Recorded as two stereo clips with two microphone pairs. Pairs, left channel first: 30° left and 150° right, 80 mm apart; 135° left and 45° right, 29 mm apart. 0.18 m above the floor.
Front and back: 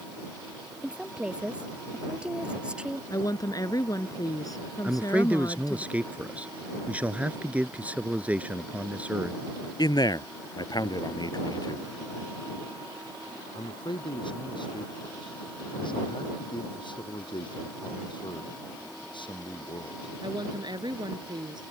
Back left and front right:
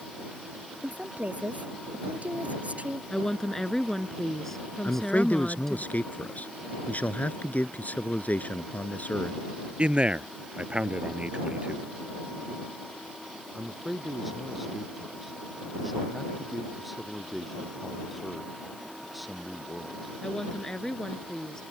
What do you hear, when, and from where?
0.8 s a woman speaking: 75° right
3.1 s a woman speaking: 60° left
4.8 s a man speaking: 140° left
9.8 s a man speaking: straight ahead
13.5 s a man speaking: 45° left
20.2 s a woman speaking: 155° right